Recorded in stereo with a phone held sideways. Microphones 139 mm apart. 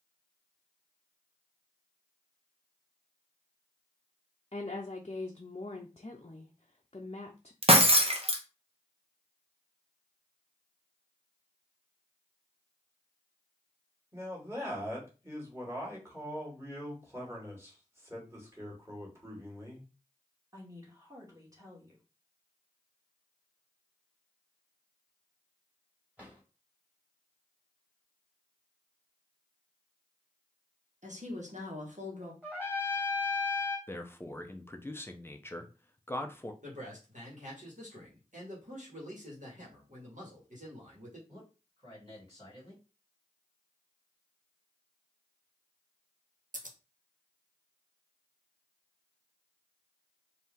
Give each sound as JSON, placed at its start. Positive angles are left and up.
{"t": 4.5, "sound": "a woman speaking", "side_deg": 45, "distance_m": 0.5}
{"t": 7.6, "sound": "breaking glass", "side_deg": -45, "distance_m": 0.8}
{"t": 14.1, "sound": "a man speaking", "side_deg": -20, "distance_m": 2.0}
{"t": 20.5, "sound": "a woman speaking", "side_deg": -25, "distance_m": 2.0}
{"t": 26.2, "sound": "a drawer", "side_deg": -10, "distance_m": 2.5}
{"t": 31.0, "sound": "a woman speaking", "side_deg": -60, "distance_m": 1.3}
{"t": 32.4, "sound": "a trumpet", "side_deg": -10, "distance_m": 2.5}
{"t": 33.9, "sound": "a man speaking", "side_deg": 15, "distance_m": 0.6}
{"t": 36.6, "sound": "a man speaking", "side_deg": -65, "distance_m": 1.8}
{"t": 41.3, "sound": "a man speaking", "side_deg": -50, "distance_m": 2.5}
{"t": 46.5, "sound": "scissors", "side_deg": -70, "distance_m": 0.8}